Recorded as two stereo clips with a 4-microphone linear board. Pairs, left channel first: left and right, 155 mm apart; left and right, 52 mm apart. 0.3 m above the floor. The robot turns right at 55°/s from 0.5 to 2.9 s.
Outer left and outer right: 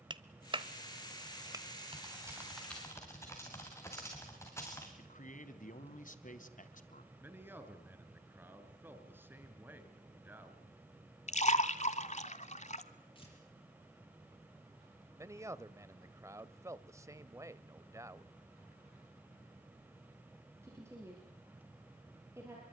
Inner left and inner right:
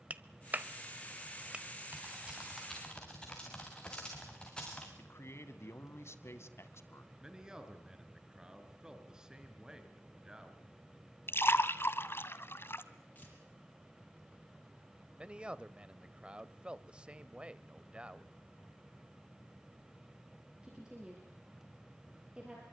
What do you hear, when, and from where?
0.1 s a clap: 30° right (ahead or behind), 0.9 m; by 1.6 s 20° right (ahead or behind), 0.9 m
1.9 s typing on a keyboard: 35° right (ahead or behind), 5.5 m; by 4.9 s 15° left (ahead or behind), 5.5 m
5.0 s a man speaking: 60° left (ahead or behind), 2 m
7.2 s a man speaking: 15° right (ahead or behind), 3.5 m
11.3 s a splash: 50° left (ahead or behind), 1.2 m
13.2 s tearing paper: 35° left (ahead or behind), 9.5 m
15.2 s a man speaking: 20° right (ahead or behind), 0.9 m
20.6 s a woman speaking: 15° right (ahead or behind), 5.5 m